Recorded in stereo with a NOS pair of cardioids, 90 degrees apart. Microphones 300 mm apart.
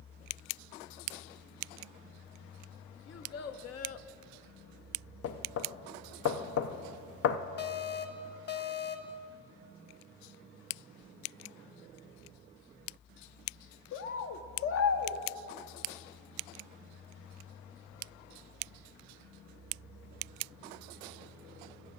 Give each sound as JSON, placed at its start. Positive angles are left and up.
{"t": 3.1, "sound": "a child speaking", "azimuth_deg": 60, "distance_m": 1.1}
{"t": 5.2, "sound": "knocking", "azimuth_deg": 50, "distance_m": 0.6}
{"t": 7.6, "sound": "an alarm", "azimuth_deg": 35, "distance_m": 0.8}
{"t": 13.9, "sound": "a bird", "azimuth_deg": 50, "distance_m": 0.8}